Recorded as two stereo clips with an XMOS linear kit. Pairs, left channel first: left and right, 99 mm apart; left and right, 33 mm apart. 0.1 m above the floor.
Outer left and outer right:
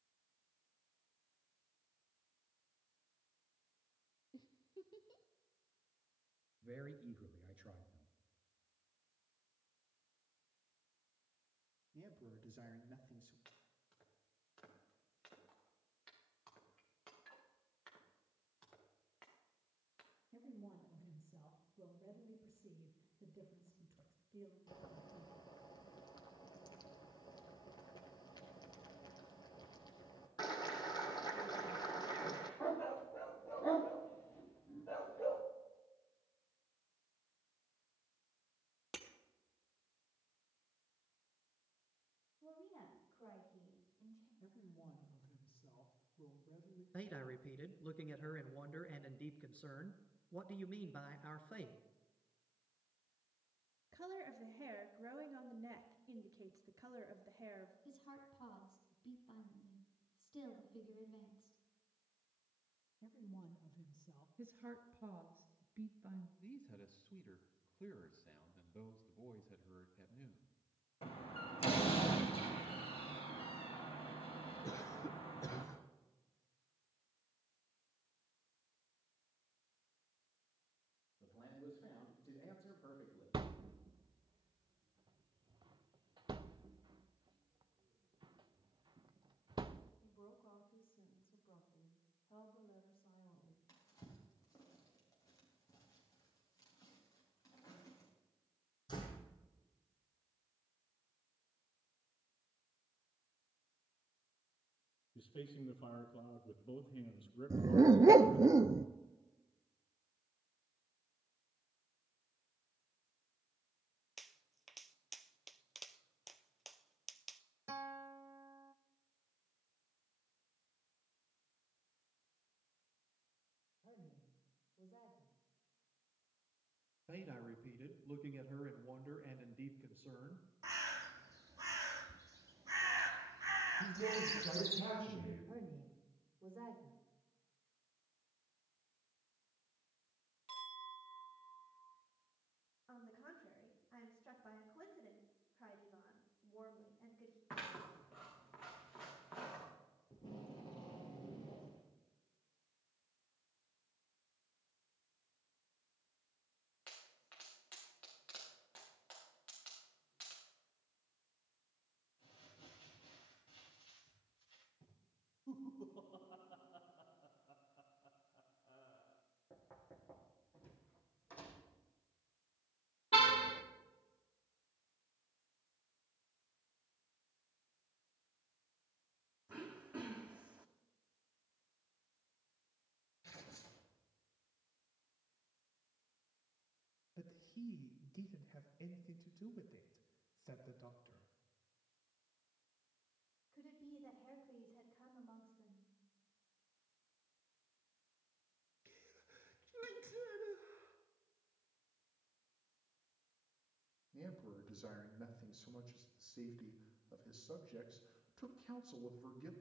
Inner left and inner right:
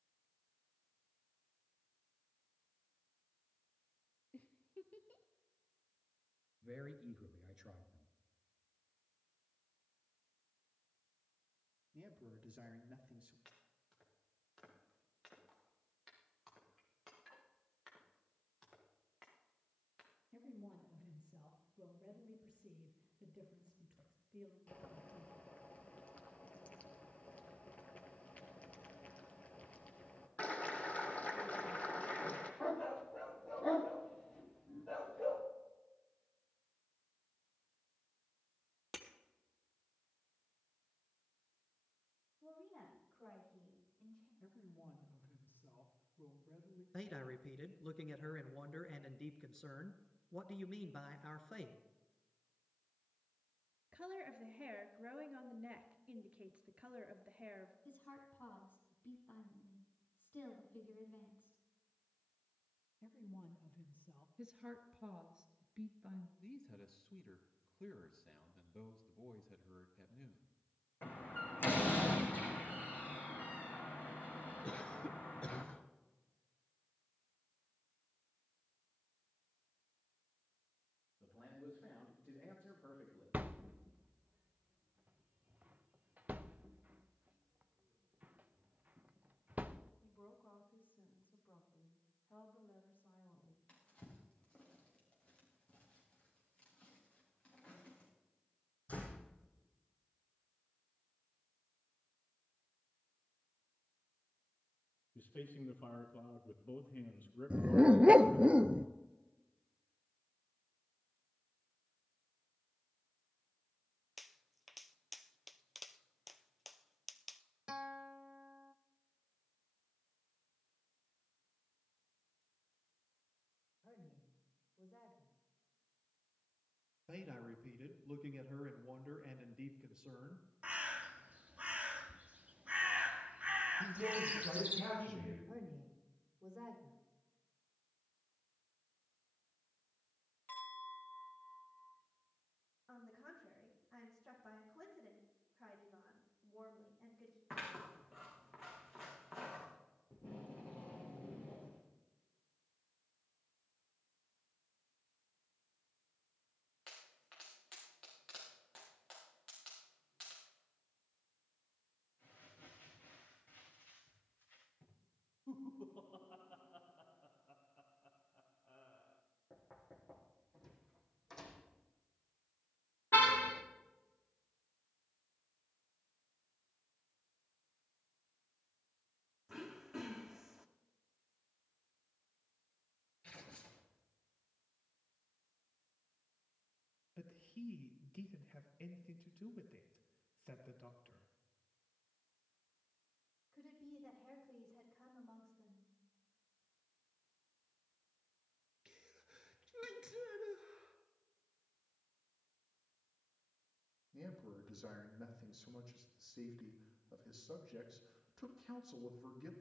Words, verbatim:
Very eagerly, I tried them. The emperor, desiring nothing so Every one of himself will readily perceive the difference betwixt feeling and thinking. Florina, cried he, enchant. Every one of himself will readily. Fate, I repeated, looking at her in wonder and in deep concern. What do you mean by our fate? Color of the hair growing on the neck indicates the color of the hair of. His heart paused, beat violently. Still the figure advanced. Every one of himself. His heart paused, beat violently. These had a sweeter, clearer sound than those the boys had heard at noon. The plan was found to answer perfectly. He broke off his sentence abruptly, held the letter silently. Is facing the fire cloud with both hands gripped. Her name was Agnes. Fate, I repeated, looking at her in wonder and in deep concern. He danced like a captivated. Her name was Agnes. On the contrary, I am struck by a coincidence, cried Ivan, warmly and good. But he didn't have anything to do with it, said the doctor. Could it be that Heracles had come amongst them? The emperor, desiring nothing so much as the safety of his subjects, took counsel with forgiveness.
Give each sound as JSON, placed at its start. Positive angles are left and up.
{"t": 4.3, "sound": "a giggle", "side_deg": 50, "distance_m": 0.9}
{"t": 6.6, "sound": "a man speaking", "side_deg": -15, "distance_m": 1.7}
{"t": 11.9, "sound": "a man speaking", "side_deg": -25, "distance_m": 1.5}
{"t": 13.4, "sound": "chopping", "side_deg": 10, "distance_m": 4.0}
{"t": 20.3, "sound": "a man speaking", "side_deg": -30, "distance_m": 6.0}
{"t": 24.7, "sound": "boiling", "side_deg": 45, "distance_m": 1.6}
{"t": 30.4, "sound": "a clap", "side_deg": 45, "distance_m": 2.5}
{"t": 32.6, "sound": "a dog barking", "side_deg": 20, "distance_m": 3.0}
{"t": 38.9, "sound": "breaking glass", "side_deg": 0, "distance_m": 1.2}
{"t": 42.4, "sound": "a woman speaking", "side_deg": 30, "distance_m": 7.0}
{"t": 44.4, "sound": "a man speaking", "side_deg": 70, "distance_m": 4.5}
{"t": 46.9, "sound": "a man speaking", "side_deg": 15, "distance_m": 1.1}
{"t": 53.9, "sound": "a woman speaking", "side_deg": -35, "distance_m": 1.4}
{"t": 57.9, "sound": "a woman speaking", "side_deg": 60, "distance_m": 3.5}
{"t": 63.0, "sound": "a man speaking", "side_deg": 50, "distance_m": 2.5}
{"t": 64.4, "sound": "a woman speaking", "side_deg": -20, "distance_m": 1.2}
{"t": 66.4, "sound": "a man speaking", "side_deg": 15, "distance_m": 1.5}
{"t": 71.0, "sound": "a door slam", "side_deg": 70, "distance_m": 4.0}
{"t": 74.6, "sound": "a cough", "side_deg": 30, "distance_m": 1.4}
{"t": 81.2, "sound": "a man speaking", "side_deg": 30, "distance_m": 9.5}
{"t": 83.3, "sound": "a thud", "side_deg": -50, "distance_m": 0.7}
{"t": 90.0, "sound": "a woman speaking", "side_deg": 65, "distance_m": 4.5}
{"t": 93.7, "sound": "a drawer", "side_deg": 35, "distance_m": 5.5}
{"t": 98.9, "sound": "a door slam", "side_deg": 45, "distance_m": 4.0}
{"t": 105.2, "sound": "a man speaking", "side_deg": 60, "distance_m": 2.5}
{"t": 107.5, "sound": "a dog barking", "side_deg": -35, "distance_m": 0.6}
{"t": 114.2, "sound": "a pop", "side_deg": 0, "distance_m": 0.6}
{"t": 117.7, "sound": "a guitar", "side_deg": -25, "distance_m": 0.7}
{"t": 123.8, "sound": "a woman speaking", "side_deg": 75, "distance_m": 6.5}
{"t": 127.1, "sound": "a man speaking", "side_deg": -20, "distance_m": 1.8}
{"t": 130.6, "sound": "a bird", "side_deg": -35, "distance_m": 1.5}
{"t": 133.8, "sound": "a man speaking", "side_deg": 65, "distance_m": 6.5}
{"t": 135.5, "sound": "a woman speaking", "side_deg": -20, "distance_m": 5.0}
{"t": 140.5, "sound": "a clink", "side_deg": 65, "distance_m": 6.5}
{"t": 142.9, "sound": "a woman speaking", "side_deg": 10, "distance_m": 5.0}
{"t": 147.5, "sound": "scissors", "side_deg": 10, "distance_m": 6.0}
{"t": 150.1, "sound": "tape being pulled", "side_deg": 45, "distance_m": 5.0}
{"t": 156.9, "sound": "a pop", "side_deg": 15, "distance_m": 5.5}
{"t": 162.2, "sound": "crumpling", "side_deg": 55, "distance_m": 8.5}
{"t": 165.5, "sound": "laughter", "side_deg": 50, "distance_m": 2.5}
{"t": 169.5, "sound": "knocking", "side_deg": 15, "distance_m": 3.5}
{"t": 173.1, "sound": "a car horn", "side_deg": 80, "distance_m": 5.5}
{"t": 179.5, "sound": "throat clearing", "side_deg": -15, "distance_m": 1.2}
{"t": 183.2, "sound": "tearing paper", "side_deg": 35, "distance_m": 2.0}
{"t": 187.2, "sound": "a man speaking", "side_deg": 35, "distance_m": 2.5}
{"t": 193.5, "sound": "a woman speaking", "side_deg": 15, "distance_m": 5.5}
{"t": 198.8, "sound": "a sneeze", "side_deg": -20, "distance_m": 1.7}
{"t": 204.1, "sound": "a man speaking", "side_deg": -5, "distance_m": 3.5}